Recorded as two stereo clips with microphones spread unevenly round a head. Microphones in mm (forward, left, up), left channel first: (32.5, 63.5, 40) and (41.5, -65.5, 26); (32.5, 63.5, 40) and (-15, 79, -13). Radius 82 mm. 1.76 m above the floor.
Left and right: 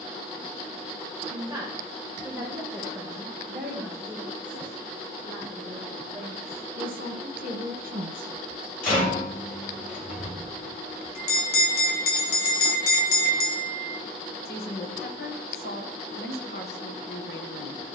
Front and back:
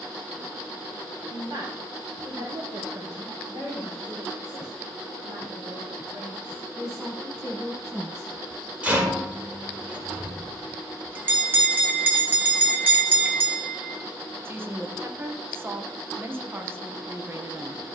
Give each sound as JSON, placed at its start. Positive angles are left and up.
{"t": 1.3, "sound": "a woman speaking", "azimuth_deg": -155, "distance_m": 1.9}
{"t": 6.8, "sound": "a woman speaking", "azimuth_deg": -110, "distance_m": 2.0}
{"t": 8.8, "sound": "a rattle", "azimuth_deg": 85, "distance_m": 4.0}
{"t": 10.4, "sound": "a bell", "azimuth_deg": 90, "distance_m": 2.0}
{"t": 14.4, "sound": "a woman speaking", "azimuth_deg": 110, "distance_m": 1.9}